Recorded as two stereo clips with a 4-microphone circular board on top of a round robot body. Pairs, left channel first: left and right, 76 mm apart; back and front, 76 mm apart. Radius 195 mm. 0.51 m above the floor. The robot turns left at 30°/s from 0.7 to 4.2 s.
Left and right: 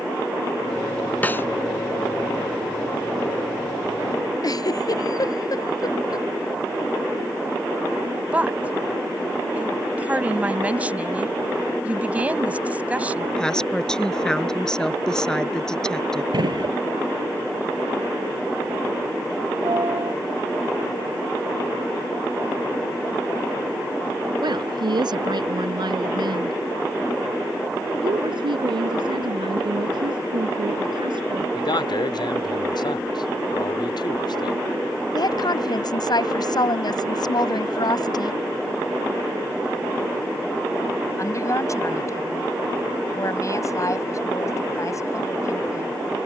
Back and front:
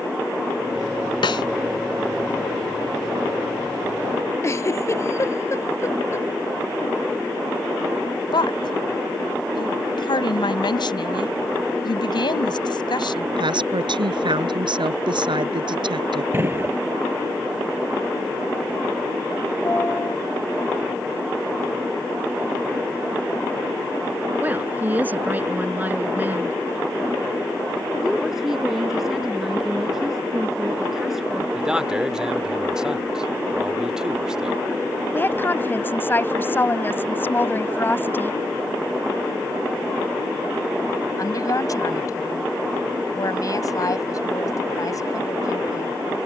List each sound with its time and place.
1.2 s a snare drum: 160° left; by 1.4 s 155° left
4.4 s a giggle: 125° left
8.3 s a woman speaking: 160° right
13.4 s a woman speaking: 10° left
16.3 s a gunshot: 60° right
19.6 s a piano: 120° right
24.4 s a woman speaking: 65° right
28.0 s a woman speaking: 85° right
31.6 s a man speaking: 80° left
35.1 s a woman speaking: 115° left
41.2 s a woman speaking: 140° left